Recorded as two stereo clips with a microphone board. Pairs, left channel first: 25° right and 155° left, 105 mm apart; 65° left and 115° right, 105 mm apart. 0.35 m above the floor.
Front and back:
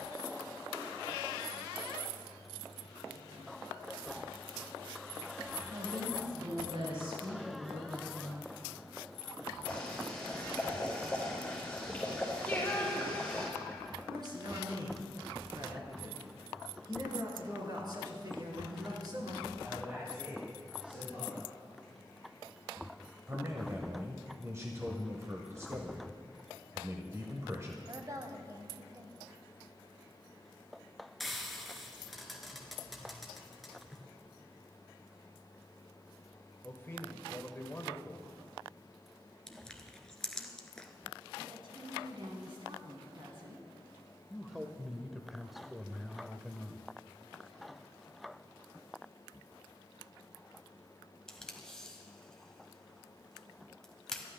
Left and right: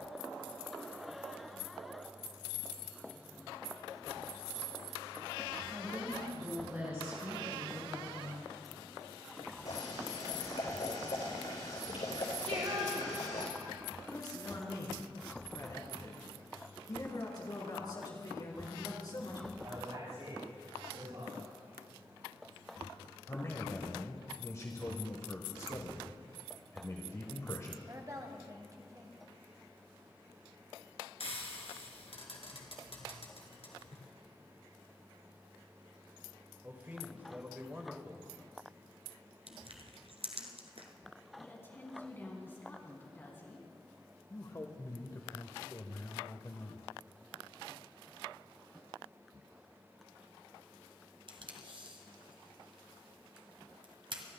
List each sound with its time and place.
5.7 s a woman speaking: 175° right, 5.5 m
9.7 s boiling: 55° left, 4.5 m
12.5 s singing: 95° right, 3.5 m
14.1 s a man speaking: 115° left, 3.5 m
19.6 s a man speaking: 130° right, 6.5 m
23.3 s a man speaking: 110° left, 1.2 m
27.9 s a woman speaking: 160° right, 1.6 m
31.2 s frying: 65° left, 2 m
36.6 s a man speaking: 60° right, 1.5 m
39.5 s crushing: 105° right, 1.3 m
41.4 s a woman speaking: 135° left, 3.5 m
44.3 s a man speaking: 70° left, 1.0 m
51.3 s tape being pulled: 105° right, 1.6 m